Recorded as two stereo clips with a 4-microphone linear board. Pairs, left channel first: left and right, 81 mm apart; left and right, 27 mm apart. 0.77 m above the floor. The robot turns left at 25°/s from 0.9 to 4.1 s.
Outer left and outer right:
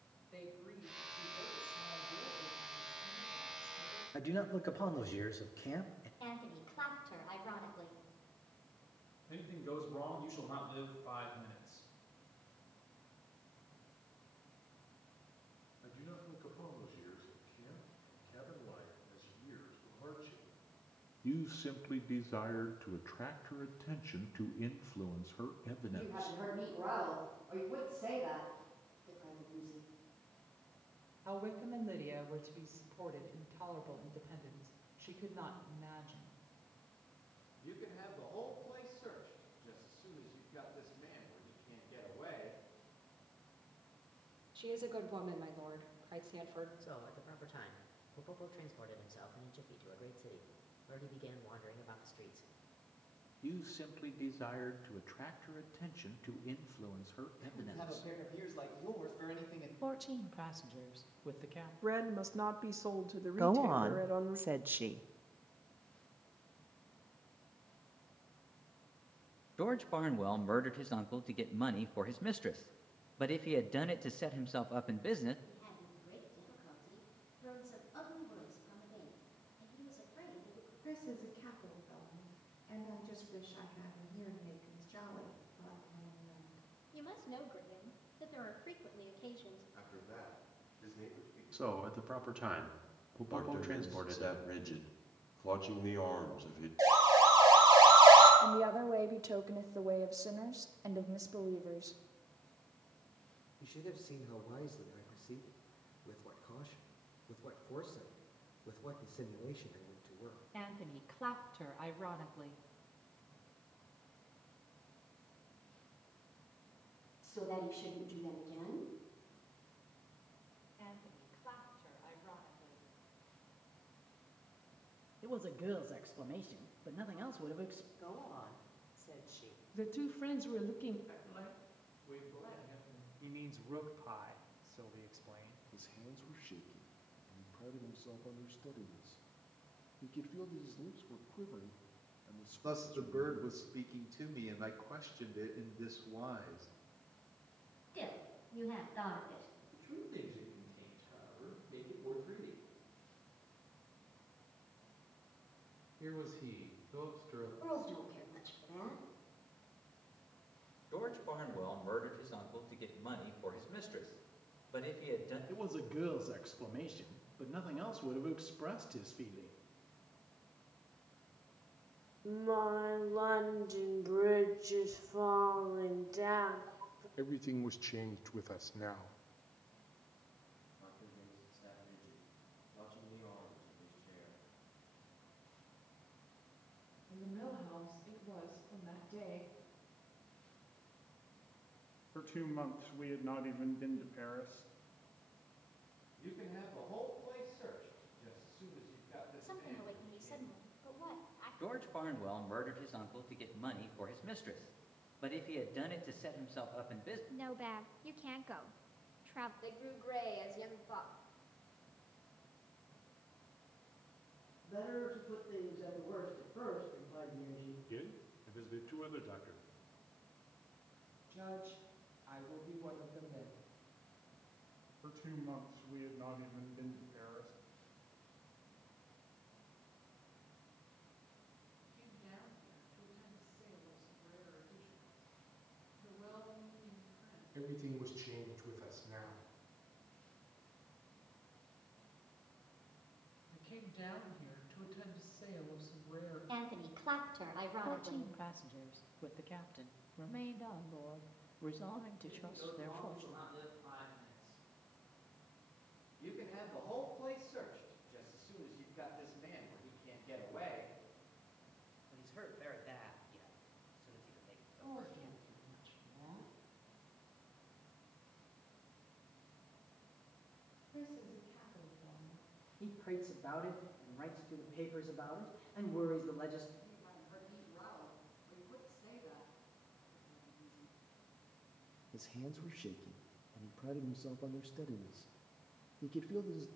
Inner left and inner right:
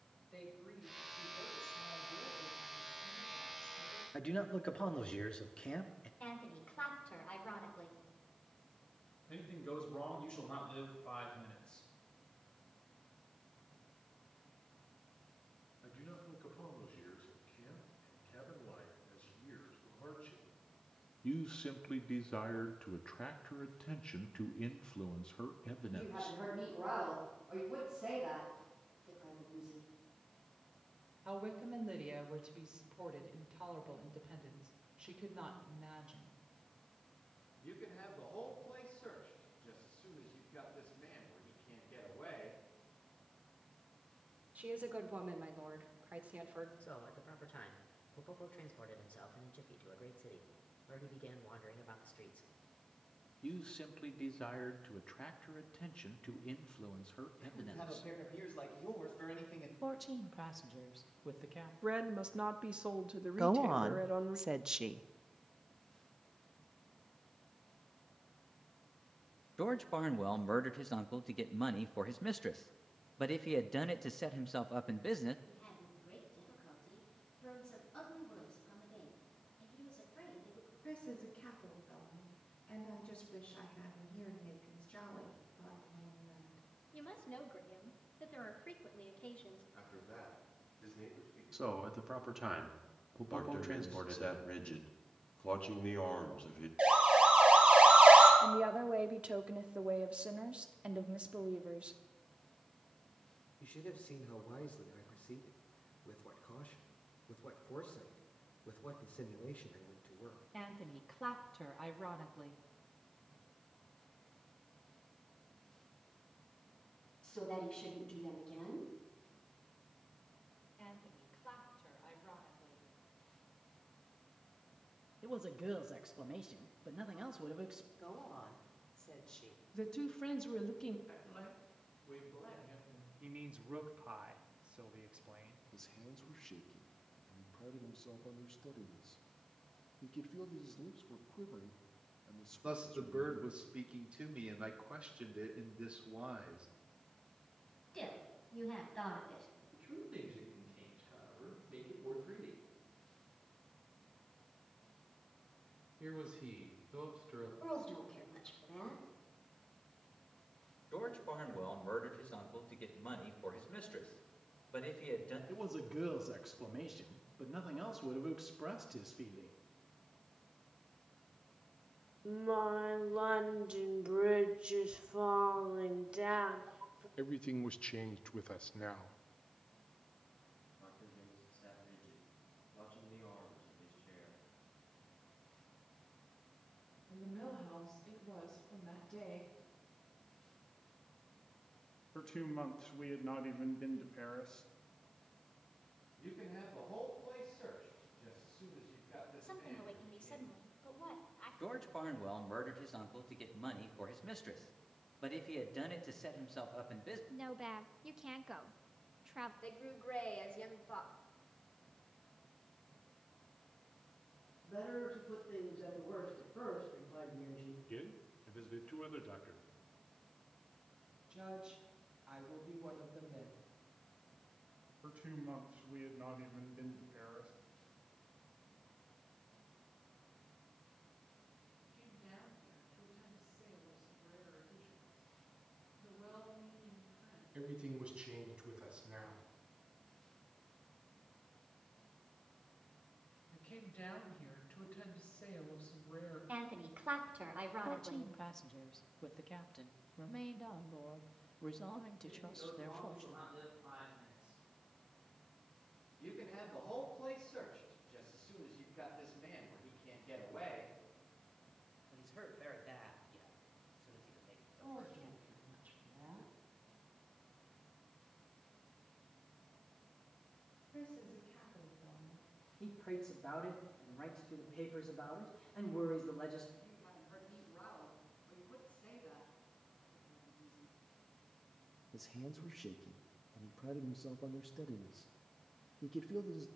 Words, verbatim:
I do not look upon those years of camp. Anthony clapped her ironically. If anything goes wrong, you shall not live five minutes. I do not look upon those years of camp and cabin life as years of hardship. You simply desired to attract her attention to influence her evidence. You haven't heard me growl, or you wouldn't say that, declared Lucy. How Wickham and Lydia were to be supported in tolerable independence, she could not imagine. You can have the whole place searched, just as soon as you've got this man where he can't get away. She is a good woman, my lord, cried Stanford. So, at the proper time, Popopo transported himself in a jiffy to a great city, where he began wandering about the streets. You simply desired to attract her attention to influence her evidence. Have a pair of ears like yours for anything. Fourteen passengers with the captain. Bread must not be sold to the retailer. Go on, at unre- said she. George Barnwell murdered his uncle to get money for his mistress. But if he had done it to set himself up in business, he had with great difficulty thrown some ugly words upon the bank, and he was afraid they would. Chris is a capital fellow, and I just wish I had him here to make things jolly, but I am not. You must know, Graham, that there are frequently occasions. After that, his neighbors began. So, at the proper time, Popopo transported sat rigid, clutching the arms of his. And the other way betokeneth the way of sinners and of misbelievers. You should have seen how wisely I proceeded, with what caution, with what foresight, with what dissimulation I went to work. Anthony clapped her ironically. So that he shouldn't do them again? Anthony clapped her ironically. It was a girl's exclamation, but nothing else would have ex- Go on, said she. The two friends were looking at like... Wait, let him. He means rook pie, Sylvie explained. His hands were shaking, and he prided himself on their steadiness. He could feel that his lips were quivering, and the Thus the bird was speaking to me, and I questioned it in this wise. Still, you have thought of it. The true things it contains, however, make it worth reading. Here was he, Philip Sterling. Girls don't care much for that. George Barnwell murdered his uncle to get money for his mistress. But if he had done... It was a girl's exclamation, but nothing else would have expressed his feeling. My London Bridge is falling down. Everything was changed with us now. Arthur Bates sat rigid, clutching the arms of his chair. In the mill house it was from that day. For two months we had not even been to Paris. You can have the whole place searched, just as soon as you've got this. Something awakened me suddenly, but what? I... George Barnwell murdered his uncle to get money for his mistress. But if he had done it to set himself up in business... No, Bab, you can't go. Travel. They grew gray as young thought. Better to put things at the worst at first, replied Bianchi. Bien, if it's the two other doctor. Judge, I will be one of them then. For two months we had not even been to Paris. He came down here to attend a sale of some rare editions. The well-meaning friend. Everything was changed with us now. I came down here to attend a sale of some rare... Anthony clapped her ironically. Fourteen passengers, with the captain, remained on board, resolving to trust their fortune. Not live five minutes. You can have the whole place searched, just as soon as you've got this man where he can't get away. But he's hurt very bad, yeah. As soon as he can make himself oh, hurt. Can't care much for that. Chris is a capital fellow. He prates about it, and writes to the papers about it, and worries the legislature. You haven't heard me growl, or you wouldn't say that. His hands were shaking, and he prided himself on their steadiness. He could feel that his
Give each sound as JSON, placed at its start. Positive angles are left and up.
{"t": 0.3, "sound": "a woman speaking", "azimuth_deg": 175, "distance_m": 5.0}
{"t": 4.1, "sound": "a man speaking", "side_deg": 40, "distance_m": 1.1}
{"t": 6.2, "sound": "a woman speaking", "side_deg": 70, "distance_m": 3.0}
{"t": 9.3, "sound": "a man speaking", "side_deg": 45, "distance_m": 3.5}
{"t": 15.8, "sound": "a man speaking", "side_deg": 85, "distance_m": 5.0}
{"t": 21.2, "sound": "a man speaking", "side_deg": 35, "distance_m": 0.9}
{"t": 25.9, "sound": "a woman speaking", "side_deg": -25, "distance_m": 5.5}
{"t": 31.2, "sound": "a woman speaking", "side_deg": -35, "distance_m": 2.5}
{"t": 37.6, "sound": "a man speaking", "side_deg": 75, "distance_m": 7.0}
{"t": 44.5, "sound": "a woman speaking", "side_deg": -75, "distance_m": 1.7}
{"t": 46.8, "sound": "a man speaking", "side_deg": 75, "distance_m": 2.0}
{"t": 53.4, "sound": "a man speaking", "side_deg": 35, "distance_m": 1.3}
{"t": 57.4, "sound": "a man speaking", "side_deg": 70, "distance_m": 4.5}
{"t": 59.8, "sound": "a woman speaking", "side_deg": 0, "distance_m": 1.2}
{"t": 61.8, "sound": "a woman speaking", "side_deg": -40, "distance_m": 0.9}
{"t": 63.4, "sound": "a woman speaking", "side_deg": -25, "distance_m": 0.5}
{"t": 69.6, "sound": "a man speaking", "side_deg": 10, "distance_m": 0.5}
{"t": 75.5, "sound": "a woman speaking", "side_deg": 45, "distance_m": 8.0}
{"t": 80.8, "sound": "a woman speaking", "side_deg": 60, "distance_m": 8.0}
{"t": 86.9, "sound": "a woman speaking", "side_deg": 65, "distance_m": 2.0}
{"t": 89.7, "sound": "a man speaking", "side_deg": 35, "distance_m": 9.0}
{"t": 91.5, "sound": "a man speaking", "side_deg": -15, "distance_m": 1.7}
{"t": 93.3, "sound": "a man speaking", "side_deg": 50, "distance_m": 1.7}
{"t": 96.8, "sound": "a siren", "side_deg": -45, "distance_m": 3.5}
{"t": 98.4, "sound": "a woman speaking", "side_deg": -45, "distance_m": 1.2}
{"t": 103.6, "sound": "a man speaking", "side_deg": 70, "distance_m": 2.0}
{"t": 110.5, "sound": "a woman speaking", "side_deg": 15, "distance_m": 1.0}
{"t": 117.2, "sound": "a woman speaking", "side_deg": 35, "distance_m": 7.5}
{"t": 120.8, "sound": "a woman speaking", "side_deg": 35, "distance_m": 3.5}
{"t": 125.2, "sound": "a man speaking", "side_deg": -25, "distance_m": 0.9}
{"t": 128.0, "sound": "a woman speaking", "side_deg": 35, "distance_m": 2.0}
{"t": 129.7, "sound": "a woman speaking", "side_deg": 30, "distance_m": 1.6}
{"t": 131.1, "sound": "a woman speaking", "side_deg": 40, "distance_m": 7.0}
{"t": 133.2, "sound": "a man speaking", "side_deg": -50, "distance_m": 1.4}
{"t": 135.7, "sound": "a man speaking", "side_deg": 20, "distance_m": 1.2}
{"t": 142.6, "sound": "a man speaking", "side_deg": -45, "distance_m": 2.0}
{"t": 147.9, "sound": "a woman speaking", "side_deg": 25, "distance_m": 4.5}
{"t": 149.7, "sound": "a man speaking", "side_deg": -45, "distance_m": 8.5}
{"t": 156.0, "sound": "a man speaking", "side_deg": -45, "distance_m": 3.0}
{"t": 157.6, "sound": "a woman speaking", "side_deg": 35, "distance_m": 4.5}
{"t": 160.9, "sound": "a man speaking", "side_deg": 60, "distance_m": 2.5}
{"t": 165.5, "sound": "a man speaking", "side_deg": -10, "distance_m": 1.2}
{"t": 172.2, "sound": "singing", "side_deg": -45, "distance_m": 0.9}
{"t": 177.2, "sound": "a man speaking", "side_deg": 45, "distance_m": 0.6}
{"t": 180.8, "sound": "a man speaking", "side_deg": 85, "distance_m": 7.0}
{"t": 187.1, "sound": "a woman speaking", "side_deg": 20, "distance_m": 9.0}
{"t": 192.2, "sound": "a man speaking", "side_deg": 25, "distance_m": 1.4}
{"t": 196.2, "sound": "a man speaking", "side_deg": 25, "distance_m": 4.5}
{"t": 199.4, "sound": "a woman speaking", "side_deg": 55, "distance_m": 2.5}
{"t": 201.6, "sound": "a man speaking", "side_deg": 15, "distance_m": 1.5}
{"t": 207.3, "sound": "a woman speaking", "side_deg": -20, "distance_m": 0.7}
{"t": 209.6, "sound": "a woman speaking", "side_deg": 55, "distance_m": 1.9}
{"t": 214.6, "sound": "a man speaking", "side_deg": 50, "distance_m": 7.0}
{"t": 217.8, "sound": "a man speaking", "side_deg": 45, "distance_m": 1.7}
{"t": 221.3, "sound": "a woman speaking", "side_deg": -30, "distance_m": 4.5}
{"t": 225.0, "sound": "a man speaking", "side_deg": -60, "distance_m": 3.0}
{"t": 231.8, "sound": "a woman speaking", "side_deg": -10, "distance_m": 8.0}
{"t": 237.5, "sound": "a man speaking", "side_deg": -40, "distance_m": 5.0}
{"t": 243.5, "sound": "a woman speaking", "side_deg": 80, "distance_m": 4.0}
{"t": 246.5, "sound": "a woman speaking", "side_deg": -70, "distance_m": 2.0}
{"t": 247.8, "sound": "a woman speaking", "side_deg": 20, "distance_m": 1.0}
{"t": 252.2, "sound": "a man speaking", "side_deg": -40, "distance_m": 8.0}
{"t": 256.2, "sound": "a man speaking", "side_deg": 30, "distance_m": 8.0}
{"t": 262.1, "sound": "a man speaking", "side_deg": 5, "distance_m": 3.0}
{"t": 264.8, "sound": "a woman speaking", "side_deg": -80, "distance_m": 4.0}
{"t": 270.9, "sound": "a woman speaking", "side_deg": 75, "distance_m": 3.5}
{"t": 272.8, "sound": "a man speaking", "side_deg": 40, "distance_m": 1.9}
{"t": 276.8, "sound": "a woman speaking", "side_deg": 65, "distance_m": 7.5}
{"t": 282.1, "sound": "a man speaking", "side_deg": 10, "distance_m": 0.8}